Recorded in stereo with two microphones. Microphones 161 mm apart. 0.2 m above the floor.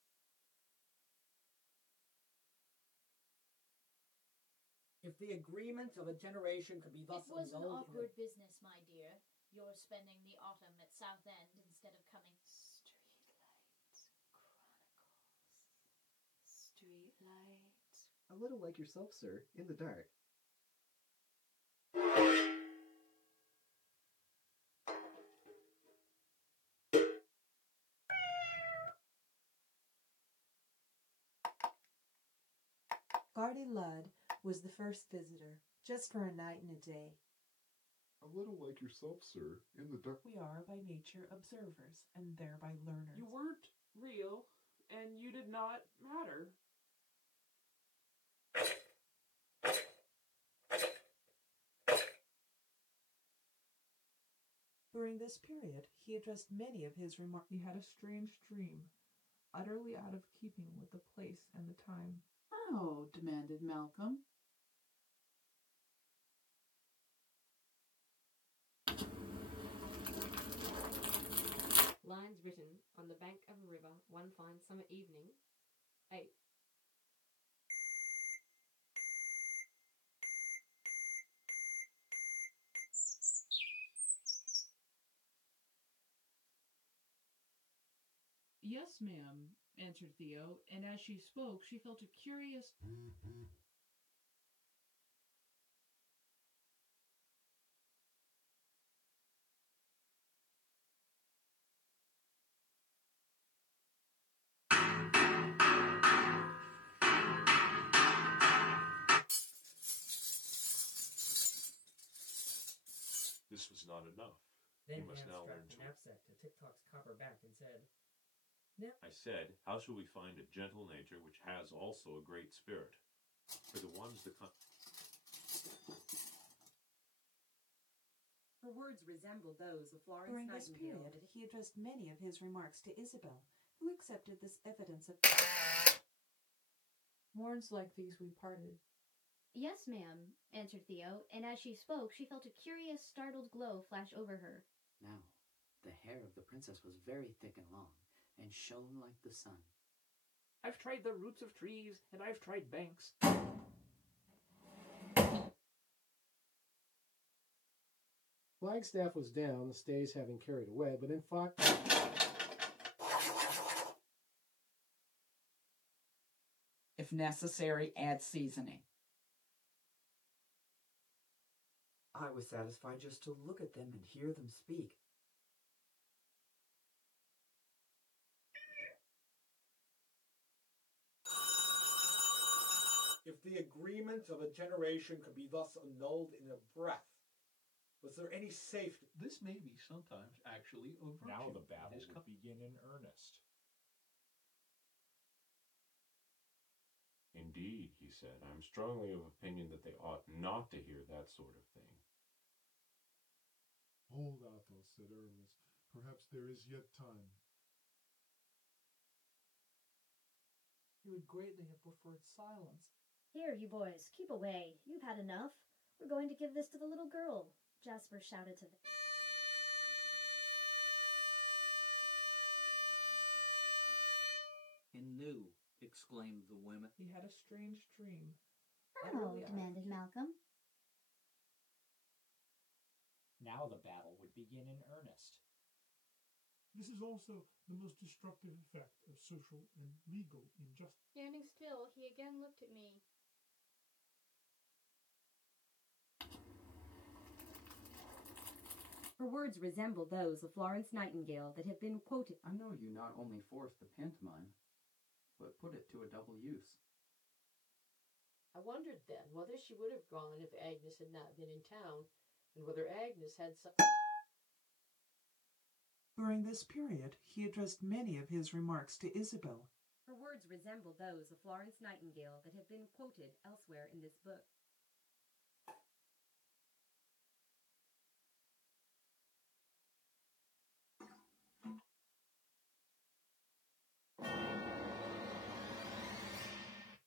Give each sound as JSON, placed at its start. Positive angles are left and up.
{"t": 5.0, "sound": "a man speaking", "side_deg": 15, "distance_m": 1.5}
{"t": 7.1, "sound": "a woman speaking", "side_deg": -30, "distance_m": 1.8}
{"t": 12.4, "sound": "whispering", "side_deg": -30, "distance_m": 1.5}
{"t": 18.3, "sound": "a man speaking", "side_deg": 5, "distance_m": 2.0}
{"t": 21.9, "sound": "dishes clattering", "side_deg": 50, "distance_m": 1.3}
{"t": 28.1, "sound": "a cat meowing", "side_deg": 65, "distance_m": 1.3}
{"t": 31.4, "sound": "an alarm clock", "side_deg": 15, "distance_m": 0.6}
{"t": 33.4, "sound": "a woman speaking", "side_deg": -25, "distance_m": 1.1}
{"t": 38.2, "sound": "a man speaking", "side_deg": 10, "distance_m": 1.5}
{"t": 40.2, "sound": "a woman speaking", "side_deg": 5, "distance_m": 1.6}
{"t": 43.1, "sound": "a woman speaking", "side_deg": -30, "distance_m": 1.4}
{"t": 48.5, "sound": "a rattle", "side_deg": -15, "distance_m": 2.5}
{"t": 54.9, "sound": "a woman speaking", "side_deg": -45, "distance_m": 2.0}
{"t": 57.5, "sound": "a woman speaking", "side_deg": 20, "distance_m": 1.7}
{"t": 62.5, "sound": "a woman speaking", "side_deg": 20, "distance_m": 1.6}
{"t": 68.9, "sound": "crumpling", "side_deg": -35, "distance_m": 0.8}
{"t": 72.0, "sound": "a woman speaking", "side_deg": -35, "distance_m": 1.6}
{"t": 77.7, "sound": "a ringtone", "side_deg": 45, "distance_m": 1.1}
{"t": 82.9, "sound": "a bird", "side_deg": 25, "distance_m": 1.7}
{"t": 88.6, "sound": "a woman speaking", "side_deg": -45, "distance_m": 2.5}
{"t": 92.8, "sound": "a phone buzzing", "side_deg": -60, "distance_m": 0.9}
{"t": 104.7, "sound": "hammering", "side_deg": -10, "distance_m": 0.9}
{"t": 109.3, "sound": "cutlery clinking", "side_deg": -15, "distance_m": 1.7}
{"t": 113.5, "sound": "a man speaking", "side_deg": -5, "distance_m": 1.4}
{"t": 114.9, "sound": "a man speaking", "side_deg": -45, "distance_m": 2.0}
{"t": 119.0, "sound": "a man speaking", "side_deg": 0, "distance_m": 1.2}
{"t": 123.5, "sound": "cutlery clinking", "side_deg": 25, "distance_m": 1.0}
{"t": 128.6, "sound": "a woman speaking", "side_deg": -20, "distance_m": 2.0}
{"t": 130.3, "sound": "a woman speaking", "side_deg": -30, "distance_m": 1.7}
{"t": 135.2, "sound": "a camera shutter", "side_deg": 10, "distance_m": 0.6}
{"t": 137.3, "sound": "a woman speaking", "side_deg": 25, "distance_m": 1.3}
{"t": 139.5, "sound": "a woman speaking", "side_deg": -10, "distance_m": 0.9}
{"t": 145.0, "sound": "a man speaking", "side_deg": -15, "distance_m": 2.0}
{"t": 150.6, "sound": "a man speaking", "side_deg": 15, "distance_m": 1.6}
{"t": 153.2, "sound": "a door slam", "side_deg": -10, "distance_m": 1.0}
{"t": 158.6, "sound": "a man speaking", "side_deg": 20, "distance_m": 1.6}
{"t": 161.6, "sound": "a rattle", "side_deg": -5, "distance_m": 1.2}
{"t": 163.0, "sound": "writing", "side_deg": -10, "distance_m": 1.9}
{"t": 167.0, "sound": "a woman speaking", "side_deg": 5, "distance_m": 1.0}
{"t": 172.1, "sound": "a woman speaking", "side_deg": -5, "distance_m": 2.5}
{"t": 178.5, "sound": "a cat meowing", "side_deg": -55, "distance_m": 0.6}
{"t": 181.2, "sound": "a phone ringing", "side_deg": 35, "distance_m": 1.0}
{"t": 183.2, "sound": "a man speaking", "side_deg": -10, "distance_m": 2.0}
{"t": 189.1, "sound": "a man speaking", "side_deg": 5, "distance_m": 1.6}
{"t": 191.2, "sound": "a man speaking", "side_deg": -35, "distance_m": 2.0}
{"t": 197.3, "sound": "a man speaking", "side_deg": -20, "distance_m": 1.6}
{"t": 204.1, "sound": "a man speaking", "side_deg": -15, "distance_m": 1.6}
{"t": 211.0, "sound": "a woman speaking", "side_deg": -25, "distance_m": 1.7}
{"t": 213.3, "sound": "a woman speaking", "side_deg": -10, "distance_m": 1.1}
{"t": 218.8, "sound": "a violin", "side_deg": -40, "distance_m": 0.6}
{"t": 224.9, "sound": "a man speaking", "side_deg": 0, "distance_m": 2.0}
{"t": 227.0, "sound": "a woman speaking", "side_deg": -45, "distance_m": 2.0}
{"t": 228.9, "sound": "a woman speaking", "side_deg": 15, "distance_m": 1.1}
{"t": 233.4, "sound": "a man speaking", "side_deg": 40, "distance_m": 1.4}
{"t": 236.7, "sound": "a man speaking", "side_deg": -45, "distance_m": 2.5}
{"t": 241.2, "sound": "a woman speaking", "side_deg": -30, "distance_m": 2.0}
{"t": 246.2, "sound": "crumpling", "side_deg": 10, "distance_m": 1.7}
{"t": 249.2, "sound": "a woman speaking", "side_deg": 10, "distance_m": 1.8}
{"t": 252.4, "sound": "a man speaking", "side_deg": 10, "distance_m": 1.3}
{"t": 258.5, "sound": "a woman speaking", "side_deg": 5, "distance_m": 1.4}
{"t": 263.8, "sound": "a guitar", "side_deg": -60, "distance_m": 1.2}
{"t": 266.2, "sound": "a woman speaking", "side_deg": -5, "distance_m": 1.8}
{"t": 270.1, "sound": "a woman speaking", "side_deg": -5, "distance_m": 2.5}
{"t": 275.7, "sound": "a pop", "side_deg": -5, "distance_m": 2.0}
{"t": 281.0, "sound": "a toilet flushing", "side_deg": 5, "distance_m": 2.0}
{"t": 284.2, "sound": "a chime", "side_deg": -25, "distance_m": 1.0}